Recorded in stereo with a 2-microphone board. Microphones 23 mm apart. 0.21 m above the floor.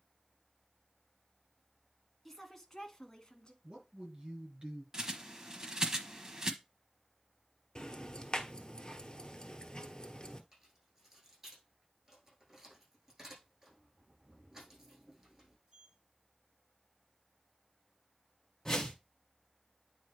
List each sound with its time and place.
2.2 s a woman speaking: 5° left (ahead or behind), 1.7 m; by 3.5 s 35° left (ahead or behind), 1.7 m
3.6 s a man speaking: 45° right (ahead or behind), 4 m
4.9 s a bird: 30° right (ahead or behind), 1.1 m
7.8 s ticking: 35° left (ahead or behind), 0.9 m
10.5 s keys jangling: 15° right (ahead or behind), 6 m
15.7 s a sliding door: 30° right (ahead or behind), 5.5 m
18.6 s a whoosh: 20° left (ahead or behind), 1.9 m